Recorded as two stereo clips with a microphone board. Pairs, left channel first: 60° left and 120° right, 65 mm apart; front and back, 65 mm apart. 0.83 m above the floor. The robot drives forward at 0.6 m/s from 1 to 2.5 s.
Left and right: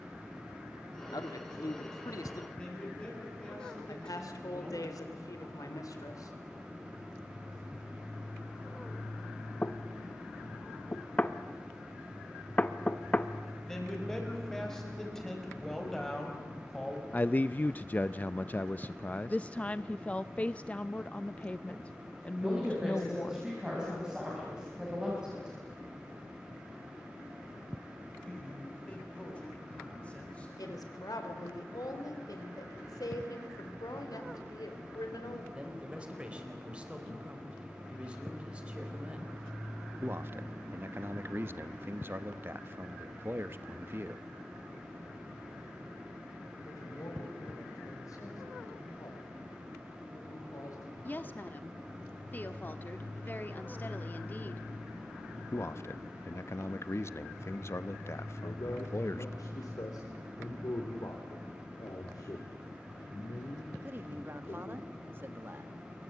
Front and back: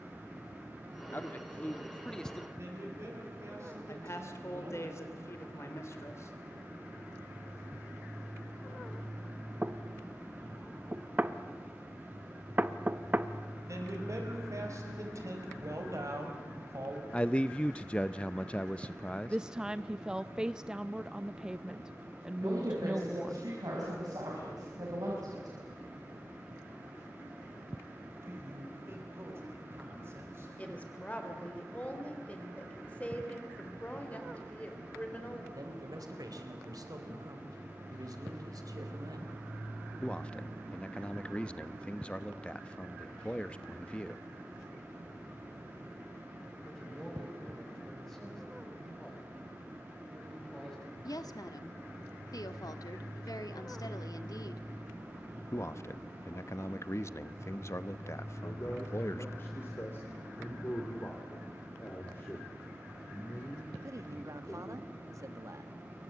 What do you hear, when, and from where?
1.1 s a man speaking: 55° left, 1.7 m; by 2.5 s 85° left, 1.4 m
2.6 s a man speaking: 140° left, 8 m
3.9 s a man speaking: 40° left, 3 m
9.6 s knocking: 125° left, 1.0 m
13.7 s a man speaking: 145° left, 5.5 m
17.1 s a man speaking: 50° left, 0.5 m
19.3 s a woman speaking: 110° left, 0.5 m
22.4 s a woman speaking: 160° left, 5 m
28.2 s a man speaking: 130° left, 4.5 m
30.6 s a woman speaking: 65° left, 4 m
35.5 s a man speaking: 170° left, 4 m
40.0 s a man speaking: 70° right, 0.9 m
46.6 s a man speaking: 85° left, 6 m
51.0 s a woman speaking: straight ahead, 1.6 m
55.5 s a man speaking: 30° left, 0.8 m
58.4 s a man speaking: 50° left, 2.5 m
63.8 s a man speaking: 165° right, 1.5 m